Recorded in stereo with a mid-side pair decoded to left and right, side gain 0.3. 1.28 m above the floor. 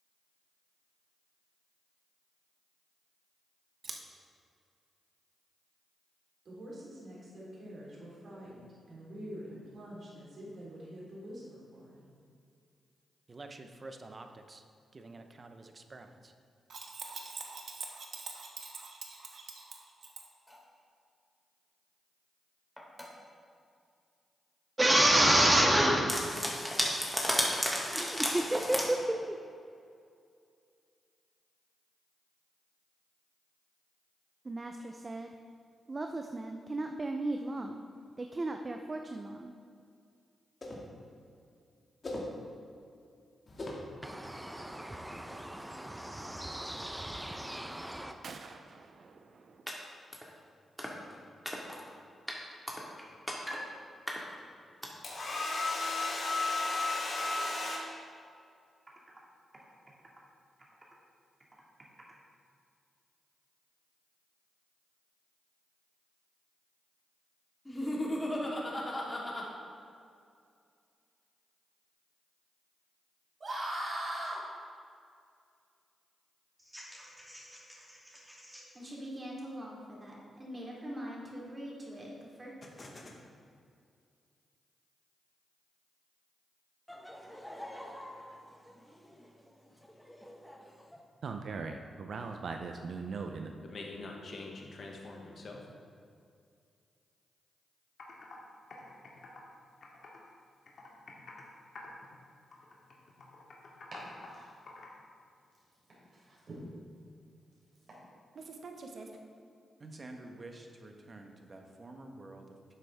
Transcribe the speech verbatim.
The horses next their carriage were frightened and reared and plunged as if they would hit the whisper word. He lectured first on optics, giving an account of his experiments. The master said, "Loveless men cannot bear need long. They cannot bear fortune long." And she began to long for that, and made up her mind to agree to it the first. Tom Perry, aroused by this new note in the... But may he not change and transform himself? Missus Spencer says... Prince Andrew wished to return to that former world of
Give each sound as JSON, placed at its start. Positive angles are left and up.
{"t": 3.8, "sound": "scissors", "azimuth_deg": -55, "distance_m": 1.2}
{"t": 6.5, "sound": "a woman speaking", "azimuth_deg": -65, "distance_m": 4.0}
{"t": 13.3, "sound": "a man speaking", "azimuth_deg": -40, "distance_m": 0.9}
{"t": 16.7, "sound": "cutlery clinking", "azimuth_deg": -65, "distance_m": 1.2}
{"t": 20.5, "sound": "cutlery clinking", "azimuth_deg": 5, "distance_m": 2.5}
{"t": 24.8, "sound": "a scream", "azimuth_deg": -25, "distance_m": 2.5}
{"t": 26.1, "sound": "frying", "azimuth_deg": 0, "distance_m": 2.0}
{"t": 27.9, "sound": "laughter", "azimuth_deg": -20, "distance_m": 0.7}
{"t": 34.5, "sound": "a woman speaking", "azimuth_deg": -35, "distance_m": 0.6}
{"t": 40.6, "sound": "a whoosh", "azimuth_deg": 45, "distance_m": 2.5}
{"t": 44.0, "sound": "a bird", "azimuth_deg": -15, "distance_m": 0.8}
{"t": 48.2, "sound": "a gunshot", "azimuth_deg": -60, "distance_m": 0.6}
{"t": 49.7, "sound": "chopping", "azimuth_deg": -5, "distance_m": 1.9}
{"t": 55.0, "sound": "a hair dryer", "azimuth_deg": 55, "distance_m": 2.5}
{"t": 58.9, "sound": "typing on a keyboard", "azimuth_deg": -35, "distance_m": 2.0}
{"t": 67.7, "sound": "laughter", "azimuth_deg": 15, "distance_m": 3.5}
{"t": 73.4, "sound": "a scream", "azimuth_deg": -50, "distance_m": 3.5}
{"t": 76.6, "sound": "scissors", "azimuth_deg": -10, "distance_m": 3.0}
{"t": 78.8, "sound": "a woman speaking", "azimuth_deg": -30, "distance_m": 3.5}
{"t": 82.6, "sound": "an explosion", "azimuth_deg": 35, "distance_m": 1.4}
{"t": 86.9, "sound": "laughter", "azimuth_deg": 5, "distance_m": 1.7}
{"t": 91.2, "sound": "a man speaking", "azimuth_deg": -70, "distance_m": 0.6}
{"t": 93.6, "sound": "a man speaking", "azimuth_deg": 55, "distance_m": 1.7}
{"t": 98.0, "sound": "typing on a keyboard", "azimuth_deg": 65, "distance_m": 1.9}
{"t": 103.9, "sound": "chopping", "azimuth_deg": -60, "distance_m": 4.0}
{"t": 108.3, "sound": "a woman speaking", "azimuth_deg": -65, "distance_m": 1.3}
{"t": 109.8, "sound": "a man speaking", "azimuth_deg": -45, "distance_m": 1.4}